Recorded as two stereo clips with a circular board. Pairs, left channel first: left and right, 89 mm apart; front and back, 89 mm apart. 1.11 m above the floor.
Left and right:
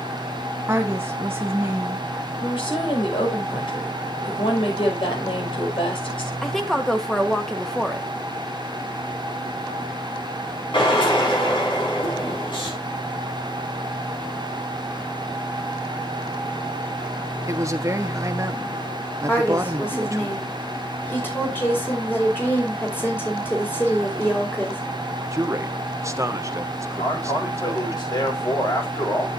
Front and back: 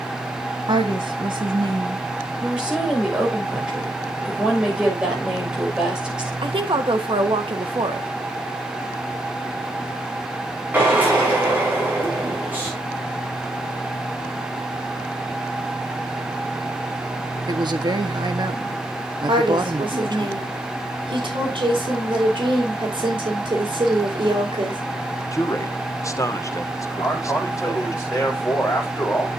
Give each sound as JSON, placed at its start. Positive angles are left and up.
{"t": 0.7, "sound": "a woman speaking", "azimuth_deg": -155, "distance_m": 1.9}
{"t": 2.4, "sound": "a woman speaking", "azimuth_deg": 100, "distance_m": 6.5}
{"t": 6.4, "sound": "a woman speaking", "azimuth_deg": 175, "distance_m": 1.4}
{"t": 10.7, "sound": "a drill", "azimuth_deg": 110, "distance_m": 5.0}
{"t": 17.5, "sound": "a man speaking", "azimuth_deg": -145, "distance_m": 1.1}
{"t": 19.3, "sound": "a woman speaking", "azimuth_deg": 155, "distance_m": 5.0}
{"t": 25.3, "sound": "a man speaking", "azimuth_deg": -45, "distance_m": 0.9}
{"t": 27.0, "sound": "a man speaking", "azimuth_deg": 60, "distance_m": 5.5}